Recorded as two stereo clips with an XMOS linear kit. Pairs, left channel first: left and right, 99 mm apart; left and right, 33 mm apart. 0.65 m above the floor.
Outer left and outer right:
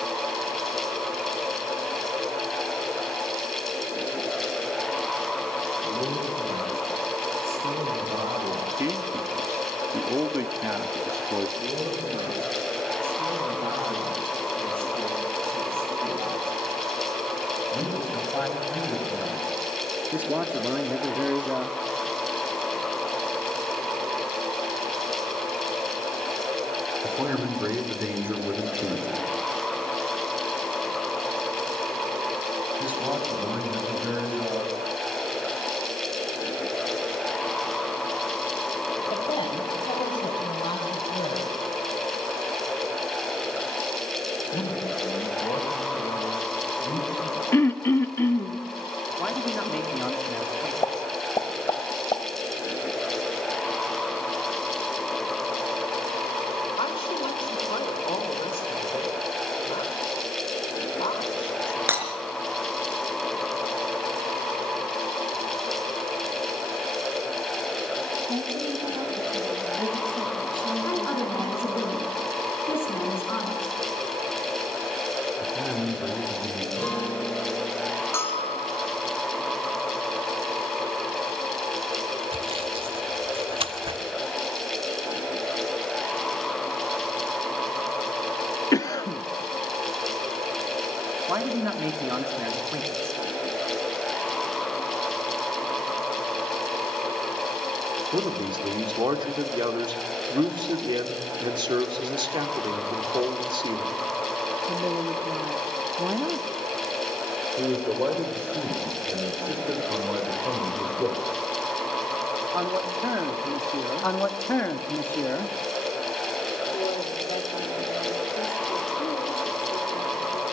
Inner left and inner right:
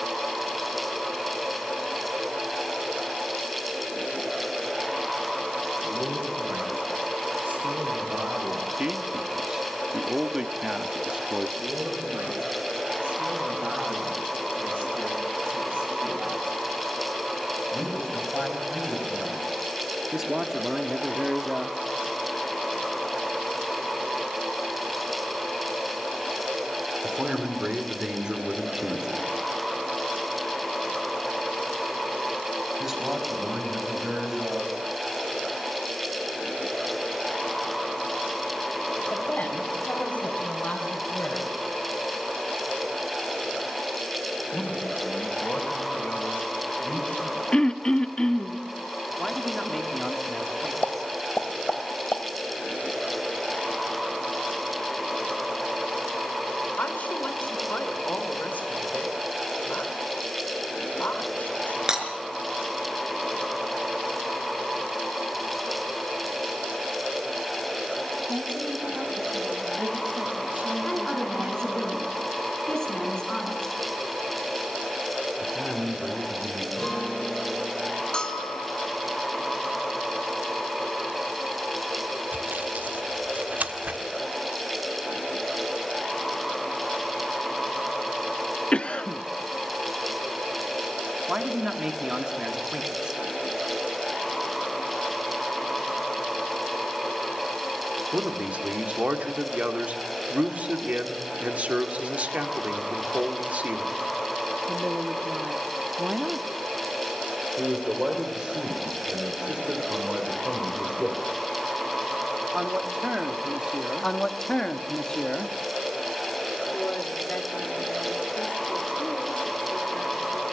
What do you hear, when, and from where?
5.8 s a man speaking: 80° right, 8 m
8.7 s a man speaking: 25° right (ahead or behind), 0.9 m
11.6 s a man speaking: 70° right (ahead or behind), 9.5 m
17.7 s a man speaking: 5° left (ahead or behind), 4.5 m
20.1 s a man speaking: 15° right (ahead or behind), 0.8 m
27.0 s a man speaking: 25° right (ahead or behind), 2.5 m
32.8 s a man speaking: 15° right (ahead or behind), 4.5 m
39.1 s a woman speaking: 75° left (ahead or behind), 4 m
44.5 s a man speaking: 65° left (ahead or behind), 3.5 m
47.5 s throat clearing: 25° left (ahead or behind), 1.0 m
49.2 s a man speaking: 10° left (ahead or behind), 1.6 m
50.8 s a pop: 40° left (ahead or behind), 1.7 m
56.8 s a woman speaking: 70° left (ahead or behind), 3 m
61.9 s breaking glass: 20° right (ahead or behind), 4 m
68.3 s a woman speaking: 55° right (ahead or behind), 3 m
70.8 s a woman speaking: 25° left (ahead or behind), 6 m
75.4 s a man speaking: 5° left (ahead or behind), 2 m
76.8 s a guitar: 10° left (ahead or behind), 2.5 m
78.1 s a bell: 25° left (ahead or behind), 1.8 m
82.3 s sawing: 65° right (ahead or behind), 1.2 m
88.7 s a cough: 35° left (ahead or behind), 0.7 m
91.3 s a man speaking: 25° right (ahead or behind), 1.5 m
98.1 s a man speaking: 50° right (ahead or behind), 2 m
104.7 s a woman speaking: 30° right (ahead or behind), 0.9 m
107.6 s a man speaking: 25° right (ahead or behind), 2.5 m
112.5 s a man speaking: 35° right (ahead or behind), 1.3 m
114.0 s a man speaking: 20° left (ahead or behind), 1.1 m
116.7 s a woman speaking: 65° left (ahead or behind), 1.6 m